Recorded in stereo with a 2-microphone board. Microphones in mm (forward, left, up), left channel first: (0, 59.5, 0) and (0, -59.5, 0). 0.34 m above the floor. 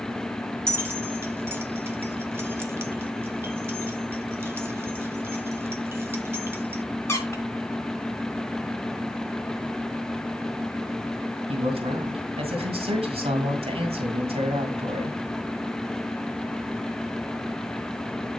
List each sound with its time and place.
0.7 s keys jangling: 20° right (ahead or behind), 0.8 m
7.1 s a squeak: 25° left (ahead or behind), 1.3 m
11.5 s a man speaking: 65° right (ahead or behind), 1.9 m